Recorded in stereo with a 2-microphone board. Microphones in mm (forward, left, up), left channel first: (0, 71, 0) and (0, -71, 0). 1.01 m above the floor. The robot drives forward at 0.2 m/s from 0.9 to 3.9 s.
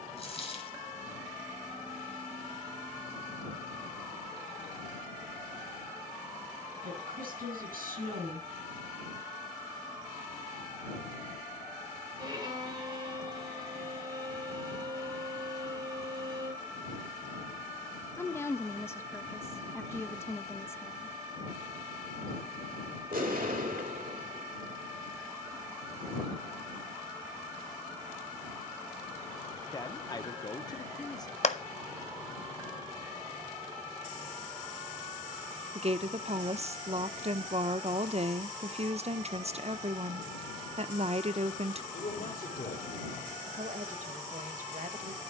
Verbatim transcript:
The crystals of snow. Come down to me, Missus Purpose, after you've attended to Miss Hale. Then I will go to the freezer. The gate of the palace, locked and barred all day, refused entrance to everyone. At night it opened. You will massacre. Her attitude points rapidly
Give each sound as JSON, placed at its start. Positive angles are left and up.
{"t": 0.2, "sound": "a dropped coin", "side_deg": 45, "distance_m": 2.0}
{"t": 6.8, "sound": "a woman speaking", "side_deg": -80, "distance_m": 6.5}
{"t": 12.2, "sound": "a violin", "side_deg": -30, "distance_m": 2.5}
{"t": 18.2, "sound": "a woman speaking", "side_deg": 15, "distance_m": 0.6}
{"t": 23.1, "sound": "an explosion", "side_deg": -85, "distance_m": 1.6}
{"t": 29.7, "sound": "a man speaking", "side_deg": 30, "distance_m": 0.6}
{"t": 31.4, "sound": "a clap", "side_deg": 55, "distance_m": 0.9}
{"t": 35.8, "sound": "a woman speaking", "side_deg": -50, "distance_m": 0.5}
{"t": 41.9, "sound": "a man speaking", "side_deg": 85, "distance_m": 2.0}
{"t": 43.5, "sound": "a woman speaking", "side_deg": -60, "distance_m": 1.1}